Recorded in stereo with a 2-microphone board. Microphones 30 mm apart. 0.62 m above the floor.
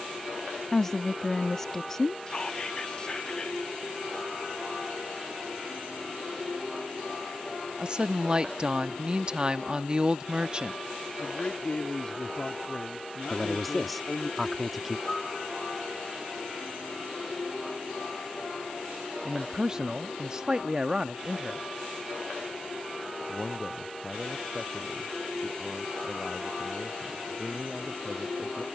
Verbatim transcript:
as the vicar and Miss Dixon. A sudden light dawned, meantime, on the old merchant. The great dailies were thought brave. The letter was this: Acme to keep. An impersonal and slightly ironic intro. One day, quite unexpectedly, the aunt arrived at the mansion, bringing as a present a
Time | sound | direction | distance
0.7 | a woman speaking | 15° left (ahead or behind) | ?
2.3 | whispering | 25° left (ahead or behind) | ?
7.8 | a woman speaking | 25° right (ahead or behind) | ?
11.2 | a man speaking | 30° left (ahead or behind) | ?
13.3 | a man speaking | 5° left (ahead or behind) | ?
15.1 | a piano | 20° left (ahead or behind) | ?
19.2 | a man speaking | 20° right (ahead or behind) | ?
23.3 | a man speaking | 5° right (ahead or behind) | ?